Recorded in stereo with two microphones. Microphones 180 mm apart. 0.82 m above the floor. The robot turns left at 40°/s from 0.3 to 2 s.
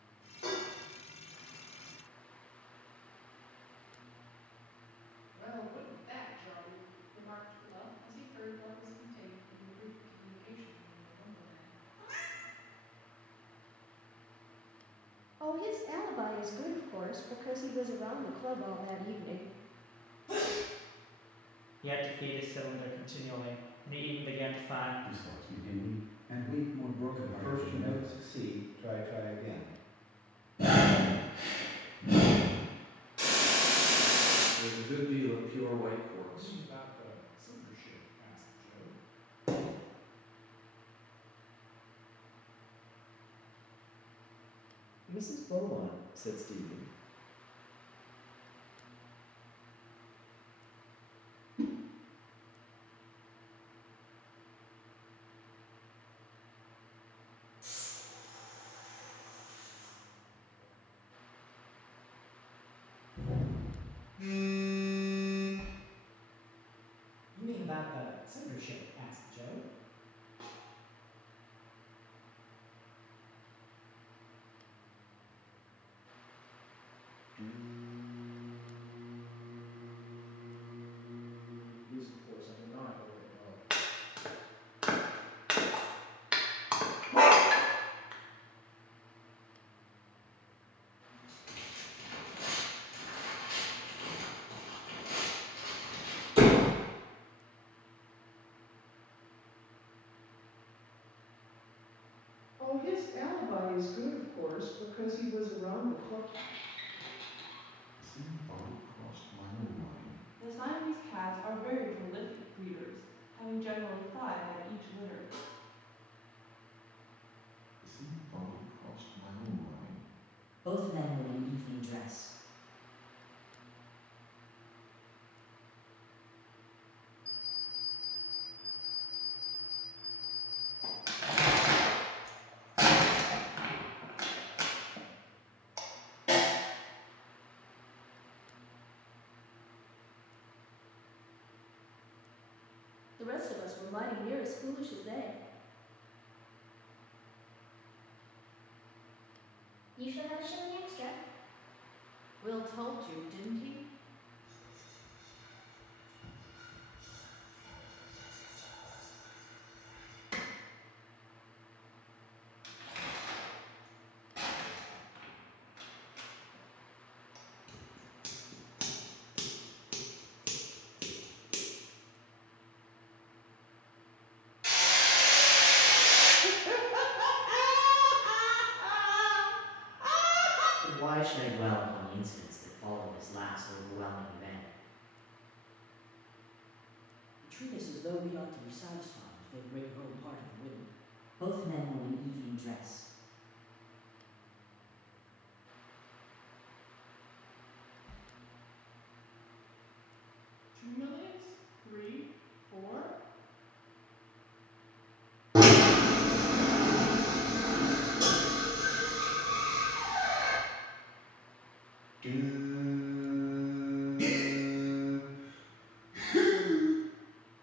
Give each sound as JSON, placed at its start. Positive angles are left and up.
{"t": 0.4, "sound": "dishes clattering", "side_deg": 80, "distance_m": 1.3}
{"t": 5.3, "sound": "a woman speaking", "side_deg": 70, "distance_m": 1.8}
{"t": 12.0, "sound": "a cat meowing", "side_deg": 35, "distance_m": 0.7}
{"t": 15.4, "sound": "a woman speaking", "side_deg": -25, "distance_m": 0.5}
{"t": 20.3, "sound": "a sneeze", "side_deg": 20, "distance_m": 1.4}
{"t": 21.8, "sound": "a man speaking", "side_deg": 20, "distance_m": 0.8}
{"t": 25.0, "sound": "a man speaking", "side_deg": 60, "distance_m": 2.0}
{"t": 27.1, "sound": "a man speaking", "side_deg": -30, "distance_m": 1.2}
{"t": 30.6, "sound": "breathing", "side_deg": 55, "distance_m": 1.8}
{"t": 33.2, "sound": "a hiss", "side_deg": 25, "distance_m": 1.4}
{"t": 34.6, "sound": "a man speaking", "side_deg": -50, "distance_m": 0.9}
{"t": 36.3, "sound": "a man speaking", "side_deg": 45, "distance_m": 1.5}
{"t": 39.5, "sound": "a thud", "side_deg": -20, "distance_m": 0.5}
{"t": 45.1, "sound": "a man speaking", "side_deg": 45, "distance_m": 0.6}
{"t": 51.6, "sound": "a whoosh", "side_deg": -60, "distance_m": 0.6}
{"t": 57.6, "sound": "breathing", "side_deg": 55, "distance_m": 1.1}
{"t": 64.2, "sound": "a phone buzzing", "side_deg": 70, "distance_m": 1.3}
{"t": 65.6, "sound": "a sliding door", "side_deg": -10, "distance_m": 0.5}
{"t": 67.3, "sound": "a man speaking", "side_deg": -30, "distance_m": 1.2}
{"t": 70.4, "sound": "a snare drum", "side_deg": -25, "distance_m": 1.0}
{"t": 77.3, "sound": "singing", "side_deg": 85, "distance_m": 2.0}
{"t": 81.8, "sound": "a man speaking", "side_deg": 55, "distance_m": 0.7}
{"t": 83.7, "sound": "chopping", "side_deg": -5, "distance_m": 0.5}
{"t": 87.1, "sound": "a dog barking", "side_deg": 45, "distance_m": 1.5}
{"t": 91.1, "sound": "tearing paper", "side_deg": 55, "distance_m": 1.0}
{"t": 96.4, "sound": "a door slam", "side_deg": -30, "distance_m": 1.0}
{"t": 102.6, "sound": "a woman speaking", "side_deg": 45, "distance_m": 1.9}
{"t": 106.3, "sound": "a squeak", "side_deg": 30, "distance_m": 0.7}
{"t": 108.0, "sound": "a man speaking", "side_deg": 45, "distance_m": 1.5}
{"t": 110.4, "sound": "a woman speaking", "side_deg": 10, "distance_m": 1.5}
{"t": 115.3, "sound": "a snare drum", "side_deg": 60, "distance_m": 1.8}
{"t": 117.8, "sound": "a man speaking", "side_deg": -70, "distance_m": 1.1}
{"t": 120.7, "sound": "a man speaking", "side_deg": 40, "distance_m": 1.6}
{"t": 127.2, "sound": "an alarm clock", "side_deg": -45, "distance_m": 0.8}
{"t": 131.1, "sound": "crumpling", "side_deg": -15, "distance_m": 0.6}
{"t": 136.3, "sound": "a snare drum", "side_deg": 40, "distance_m": 1.8}
{"t": 143.2, "sound": "a woman speaking", "side_deg": 0, "distance_m": 0.8}
{"t": 150.0, "sound": "a woman speaking", "side_deg": -55, "distance_m": 1.5}
{"t": 152.4, "sound": "a woman speaking", "side_deg": -5, "distance_m": 0.7}
{"t": 154.4, "sound": "whispering", "side_deg": 65, "distance_m": 2.0}
{"t": 160.3, "sound": "a clap", "side_deg": -30, "distance_m": 1.0}
{"t": 162.6, "sound": "crumpling", "side_deg": -70, "distance_m": 0.9}
{"t": 167.7, "sound": "scissors", "side_deg": -10, "distance_m": 0.7}
{"t": 174.6, "sound": "hammering", "side_deg": 75, "distance_m": 1.6}
{"t": 176.4, "sound": "laughter", "side_deg": -15, "distance_m": 0.5}
{"t": 180.8, "sound": "a man speaking", "side_deg": 45, "distance_m": 1.7}
{"t": 187.4, "sound": "a man speaking", "side_deg": 5, "distance_m": 0.9}
{"t": 191.4, "sound": "a man speaking", "side_deg": 15, "distance_m": 1.6}
{"t": 198.1, "sound": "a sliding door", "side_deg": 25, "distance_m": 1.0}
{"t": 200.8, "sound": "a woman speaking", "side_deg": 45, "distance_m": 0.9}
{"t": 205.6, "sound": "a drill", "side_deg": -25, "distance_m": 0.8}
{"t": 212.2, "sound": "singing", "side_deg": -60, "distance_m": 1.1}
{"t": 214.2, "sound": "a gasp", "side_deg": 25, "distance_m": 1.8}